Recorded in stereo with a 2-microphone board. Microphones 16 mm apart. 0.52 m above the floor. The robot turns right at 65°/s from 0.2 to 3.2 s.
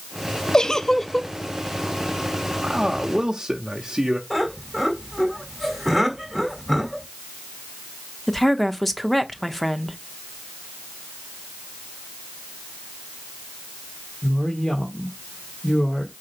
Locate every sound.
0.5 s a giggle: 125° left, 0.6 m; by 1.3 s 170° left, 0.6 m
2.6 s a man speaking: 75° right, 1.0 m; by 4.2 s 40° right, 1.0 m
4.3 s laughter: 10° left (ahead or behind), 5 m
8.3 s a woman speaking: 10° left (ahead or behind), 0.8 m
14.2 s a woman speaking: 25° left (ahead or behind), 1.7 m